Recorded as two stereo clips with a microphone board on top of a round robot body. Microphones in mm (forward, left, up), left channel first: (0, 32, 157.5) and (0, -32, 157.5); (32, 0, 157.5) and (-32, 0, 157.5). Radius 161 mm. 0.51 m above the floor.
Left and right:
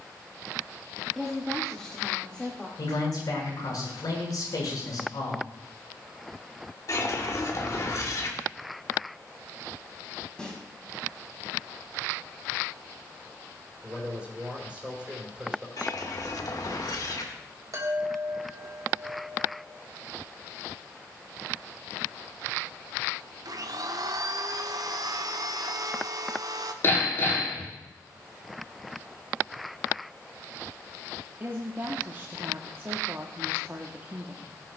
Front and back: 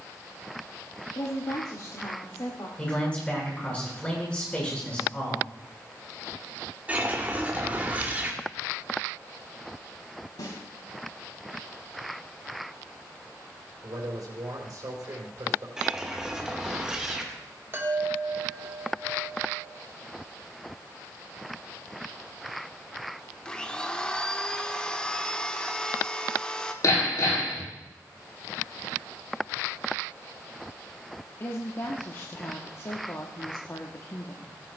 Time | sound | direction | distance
1.1 | a woman speaking | straight ahead | 2.5 m
2.8 | a man speaking | 70° left | 7 m
6.9 | a whoosh | 115° left | 3 m
10.4 | a snare drum | 10° left | 4 m
13.8 | a man speaking | 165° right | 4 m
15.8 | a whoosh | 100° left | 2 m
17.7 | a chime | 125° right | 2 m
23.4 | a blender | 75° right | 1.0 m
26.8 | hammering | 35° left | 8 m
31.4 | a woman speaking | 40° right | 1.5 m